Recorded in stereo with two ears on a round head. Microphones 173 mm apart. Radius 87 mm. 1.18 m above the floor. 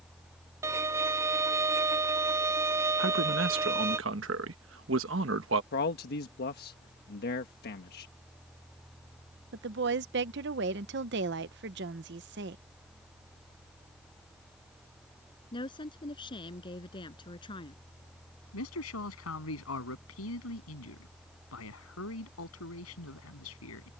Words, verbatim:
Hypermnestra, on the contrary, was honored while crawled to these bluffs and there famished. But the boys begged her to wait until daylight for Jonesy's sake. No sentiment of shame gave a damp to her triumph. Mister Shaw's comrades are repeatedly injured by a hurried alteration of atmosphere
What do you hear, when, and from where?
0.6 s a violin: 15° right (ahead or behind)
3.0 s a man speaking: 75° right (ahead or behind)
5.7 s a man speaking: 55° left (ahead or behind)
9.5 s a woman speaking: 60° right (ahead or behind)
15.5 s a woman speaking: 25° left (ahead or behind)
18.5 s a man speaking: 90° left